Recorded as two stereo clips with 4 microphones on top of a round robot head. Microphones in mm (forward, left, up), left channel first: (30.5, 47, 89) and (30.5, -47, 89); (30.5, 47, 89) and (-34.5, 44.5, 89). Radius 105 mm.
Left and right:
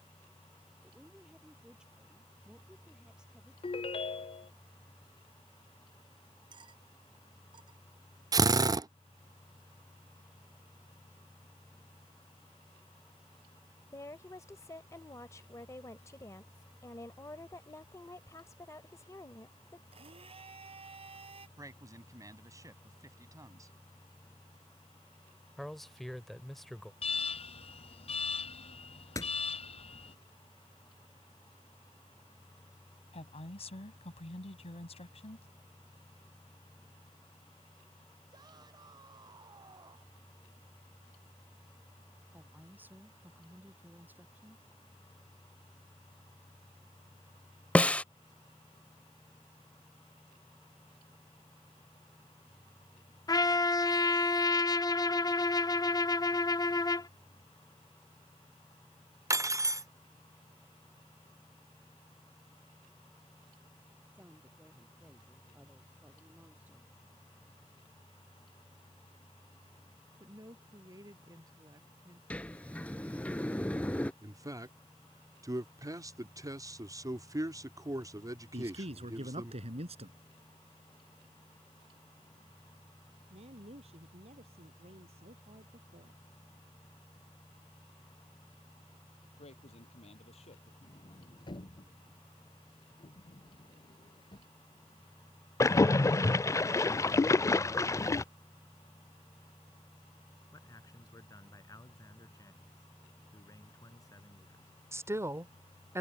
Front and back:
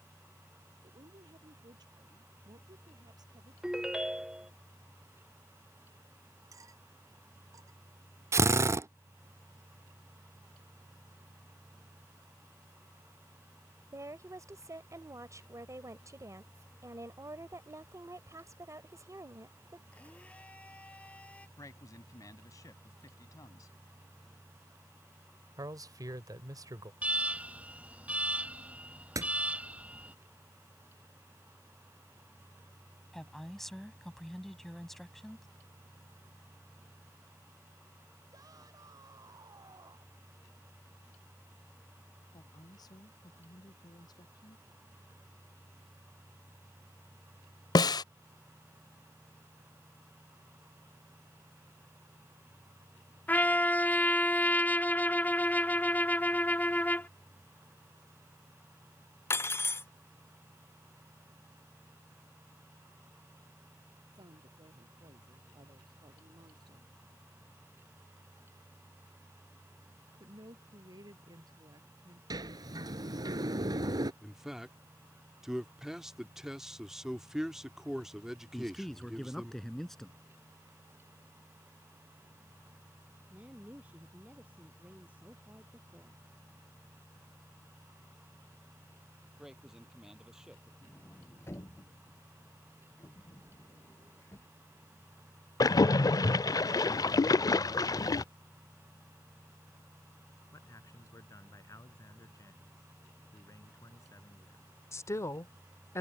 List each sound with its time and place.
0.8 s a woman speaking: 170° right
3.6 s a ringtone: 105° left
6.5 s cutlery clinking: 135° right
8.3 s a drill: 135° right
13.9 s a woman speaking: 150° left
19.9 s a blender: 70° right
21.6 s a man speaking: 35° right
25.6 s a man speaking: straight behind
27.0 s an alarm: 115° left
29.1 s a door slam: 150° left
33.1 s a woman speaking: 90° left
38.3 s a shout: 140° right
42.3 s a woman speaking: 20° right
47.8 s a snare drum: 15° left
53.3 s a trumpet: 60° left
59.3 s cutlery clinking: 40° right
64.1 s a woman speaking: 165° right
70.2 s a woman speaking: 145° right
72.3 s a sliding door: 170° left
74.2 s a man speaking: 100° right
78.5 s a man speaking: 85° right
83.3 s a woman speaking: 105° right
89.4 s a man speaking: 100° left
90.8 s a sliding door: 50° left
95.6 s a splash: 30° left
100.5 s a man speaking: 35° left
104.9 s a woman speaking: 30° right